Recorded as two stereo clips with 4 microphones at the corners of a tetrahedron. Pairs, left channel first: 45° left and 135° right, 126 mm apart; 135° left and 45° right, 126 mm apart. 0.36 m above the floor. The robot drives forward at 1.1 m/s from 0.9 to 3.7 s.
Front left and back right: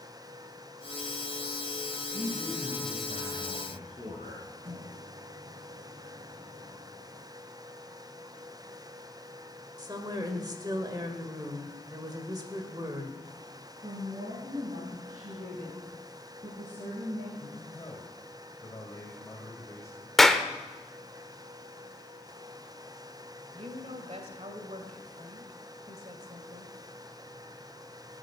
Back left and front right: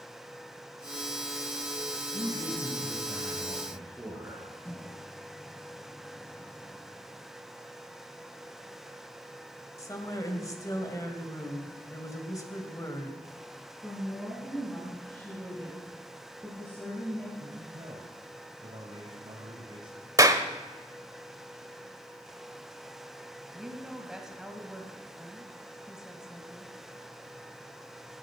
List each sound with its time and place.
2.1 s a man speaking: 95° right, 5 m; by 4.4 s 115° right, 5.5 m
4.7 s a microwave: 150° right, 1.5 m
9.8 s a woman speaking: 175° right, 1.9 m
13.8 s a woman speaking: 140° right, 4 m
17.4 s a man speaking: 15° right, 2.5 m
20.2 s a clap: 40° right, 0.8 m
23.5 s a woman speaking: 130° right, 1.7 m